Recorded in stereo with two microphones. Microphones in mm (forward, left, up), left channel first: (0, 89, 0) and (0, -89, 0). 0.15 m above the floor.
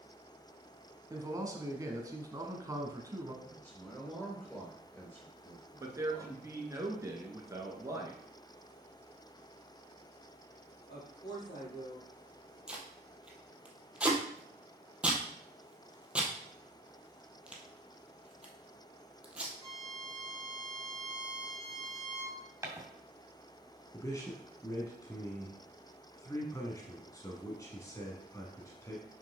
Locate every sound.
1.1 s a man speaking: 20° right (ahead or behind), 1.2 m
3.4 s a man speaking: 10° left (ahead or behind), 3.5 m
5.8 s a man speaking: 20° right (ahead or behind), 1.7 m
10.9 s a woman speaking: 75° left (ahead or behind), 4 m
12.7 s tape being pulled: 5° right (ahead or behind), 1.4 m
19.6 s a violin: 20° right (ahead or behind), 1.8 m
22.6 s footsteps: 15° right (ahead or behind), 2.5 m
23.9 s a man speaking: 20° left (ahead or behind), 1.1 m